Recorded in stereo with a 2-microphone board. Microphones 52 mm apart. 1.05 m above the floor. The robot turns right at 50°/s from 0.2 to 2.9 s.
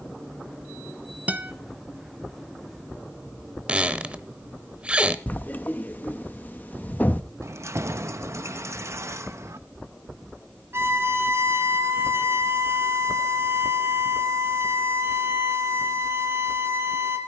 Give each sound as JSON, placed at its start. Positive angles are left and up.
{"t": 1.3, "sound": "a guitar", "side_deg": -30, "distance_m": 0.8}
{"t": 3.7, "sound": "a squeak", "side_deg": -25, "distance_m": 0.8}
{"t": 5.3, "sound": "writing", "side_deg": 35, "distance_m": 0.8}
{"t": 7.4, "sound": "keys jangling", "side_deg": -70, "distance_m": 0.9}
{"t": 10.7, "sound": "a violin", "side_deg": -55, "distance_m": 2.5}